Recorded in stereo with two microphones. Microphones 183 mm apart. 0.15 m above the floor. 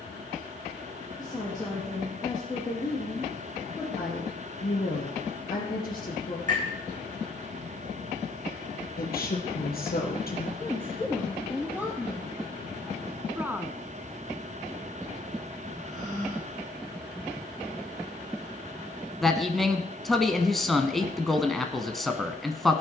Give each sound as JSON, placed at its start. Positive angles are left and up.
{"t": 1.2, "sound": "a woman speaking", "side_deg": 15, "distance_m": 5.0}
{"t": 4.0, "sound": "a woman speaking", "side_deg": 50, "distance_m": 3.0}
{"t": 6.5, "sound": "tapping", "side_deg": -40, "distance_m": 7.0}
{"t": 9.0, "sound": "a woman speaking", "side_deg": 55, "distance_m": 3.5}
{"t": 10.6, "sound": "a woman speaking", "side_deg": 10, "distance_m": 3.5}
{"t": 13.3, "sound": "a woman speaking", "side_deg": -10, "distance_m": 1.2}
{"t": 15.8, "sound": "a gasp", "side_deg": -20, "distance_m": 7.5}
{"t": 19.2, "sound": "a man speaking", "side_deg": 0, "distance_m": 1.2}